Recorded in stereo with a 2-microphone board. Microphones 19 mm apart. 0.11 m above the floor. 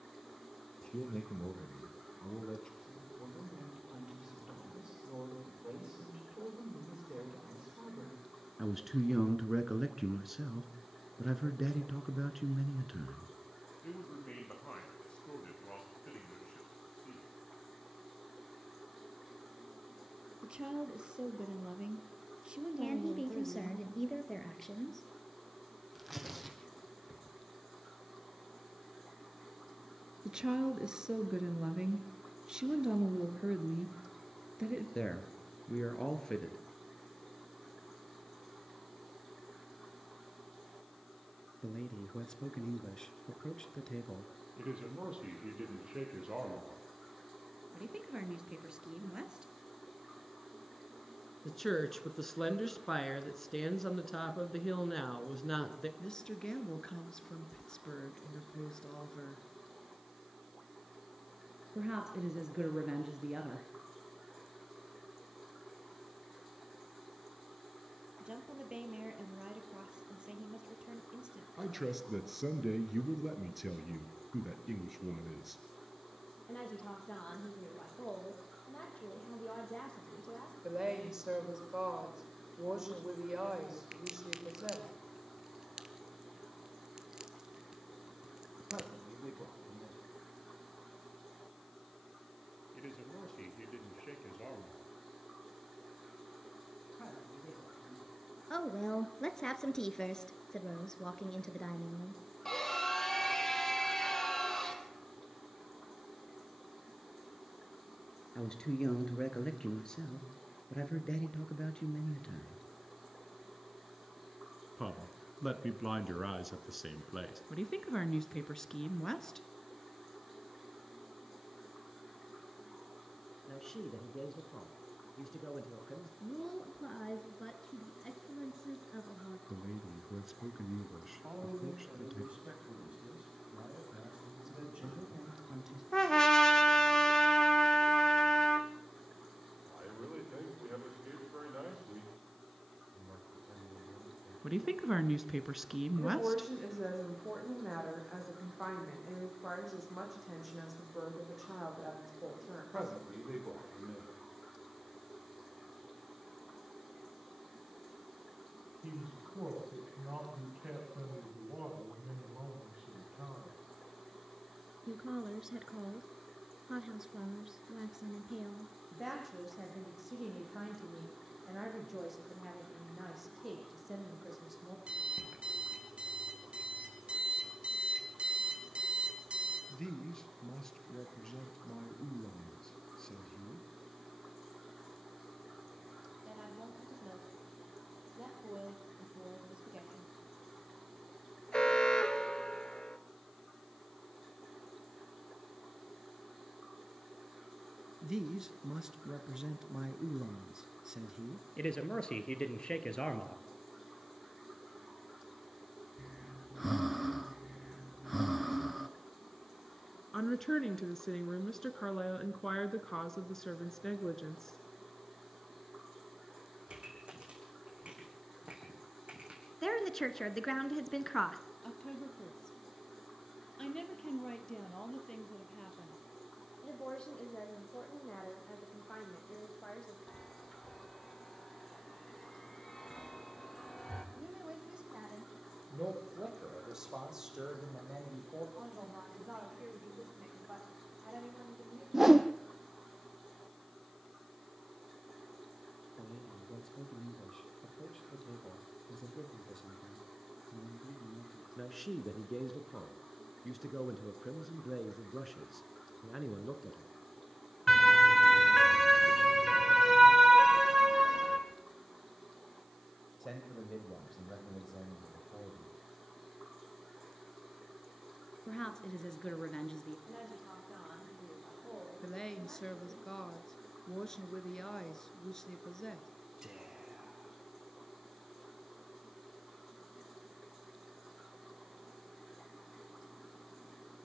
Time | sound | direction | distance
0.8 | a man speaking | 45° left (ahead or behind) | 2.5 m
2.8 | a woman speaking | 60° right (ahead or behind) | 9.5 m
8.6 | a man speaking | 10° right (ahead or behind) | 1.5 m
13.8 | a man speaking | 70° left (ahead or behind) | 5.5 m
20.4 | a woman speaking | 60° right (ahead or behind) | 2 m
22.8 | a woman speaking | 15° left (ahead or behind) | 2.5 m
25.9 | tearing paper | 5° right (ahead or behind) | 3.5 m
30.2 | a woman speaking | 40° right (ahead or behind) | 1.9 m
35.0 | a man speaking | 40° left (ahead or behind) | 2 m
41.6 | a man speaking | 35° left (ahead or behind) | 1.2 m
44.6 | a man speaking | 60° right (ahead or behind) | 4.5 m
47.7 | a woman speaking | 45° right (ahead or behind) | 2 m
51.5 | a woman speaking | 15° left (ahead or behind) | 1.5 m
56.0 | a woman speaking | 35° left (ahead or behind) | 1.7 m
61.8 | a woman speaking | 30° right (ahead or behind) | 1.9 m
68.2 | a woman speaking | 55° right (ahead or behind) | 2.5 m
71.6 | a man speaking | 10° right (ahead or behind) | 1.9 m
76.5 | a woman speaking | 70° left (ahead or behind) | 6 m
80.6 | a woman speaking | 30° right (ahead or behind) | 6.5 m
83.9 | a crack | 35° right (ahead or behind) | 1.1 m
88.7 | a man speaking | 35° right (ahead or behind) | 4 m
92.7 | a man speaking | 30° left (ahead or behind) | 2.5 m
97.0 | a man speaking | 70° left (ahead or behind) | 6.5 m
98.5 | a woman speaking | 30° left (ahead or behind) | 1.4 m
102.5 | a scream | 20° left (ahead or behind) | 3 m
108.3 | a man speaking | 40° left (ahead or behind) | 2 m
114.8 | a man speaking | 5° right (ahead or behind) | 1.4 m
117.5 | a woman speaking | 20° left (ahead or behind) | 1.2 m
123.5 | a man speaking | 20° left (ahead or behind) | 1.8 m
126.2 | a woman speaking | 25° left (ahead or behind) | 1.4 m
129.5 | a man speaking | 10° right (ahead or behind) | 1.4 m
131.2 | a man speaking | 80° right | 6.5 m
134.4 | a woman speaking | 25° right (ahead or behind) | 5 m
135.9 | a trumpet | 30° left (ahead or behind) | 1.9 m
139.7 | a man speaking | 60° right (ahead or behind) | 9.5 m
144.4 | a woman speaking | 15° right (ahead or behind) | 1.1 m
146.0 | a woman speaking | centre (ahead or behind) | 6.5 m
152.7 | a man speaking | 20° right (ahead or behind) | 6.5 m
158.8 | a man speaking | 60° right (ahead or behind) | 9.5 m
164.9 | a woman speaking | 30° right (ahead or behind) | 1.2 m
168.9 | a woman speaking | 10° right (ahead or behind) | 5.5 m
174.9 | an alarm clock | 80° right | 2.5 m
179.7 | a man speaking | 30° left (ahead or behind) | 2.5 m
186.2 | a woman speaking | 60° right (ahead or behind) | 5 m
191.5 | an alarm | 45° left (ahead or behind) | 1.0 m
198.0 | a man speaking | 30° right (ahead or behind) | 1.2 m
201.6 | a man speaking | 50° left (ahead or behind) | 1.8 m
206.0 | breathing | 5° right (ahead or behind) | 1.3 m
210.1 | a woman speaking | 20° left (ahead or behind) | 1.1 m
216.7 | a pop | 80° right | 5.5 m
219.6 | a woman speaking | 15° left (ahead or behind) | 1.2 m
221.6 | a woman speaking | 35° left (ahead or behind) | 2.5 m
226.6 | a woman speaking | 55° left (ahead or behind) | 4 m
230.1 | a chime | 30° left (ahead or behind) | 2.5 m
234.2 | a woman speaking | 55° right (ahead or behind) | 4.5 m
235.7 | a man speaking | 30° right (ahead or behind) | 5 m
238.6 | a woman speaking | 45° right (ahead or behind) | 8 m
241.9 | a whoosh | 20° right (ahead or behind) | 1.4 m
246.0 | a man speaking | 20° left (ahead or behind) | 3 m
251.6 | a man speaking | centre (ahead or behind) | 1.3 m
257.7 | a siren | 15° left (ahead or behind) | 2 m
263.2 | a man speaking | 10° left (ahead or behind) | 4 m
268.5 | a woman speaking | 35° left (ahead or behind) | 1.9 m
270.1 | a woman speaking | centre (ahead or behind) | 6 m
272.0 | a woman speaking | 25° left (ahead or behind) | 1.4 m
276.4 | whispering | 40° right (ahead or behind) | 2 m